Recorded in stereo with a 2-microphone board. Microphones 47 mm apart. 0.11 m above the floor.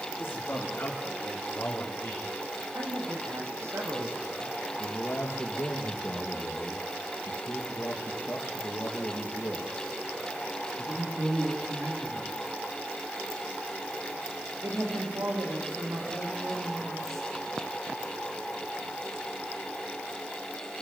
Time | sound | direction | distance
0.2 | a man speaking | 40° left (ahead or behind) | 5.5 m
2.8 | a man speaking | 65° right (ahead or behind) | 6 m
4.8 | a man speaking | 40° left (ahead or behind) | 4 m
10.8 | a man speaking | 35° right (ahead or behind) | 9.5 m
14.6 | a woman speaking | 75° right (ahead or behind) | 7 m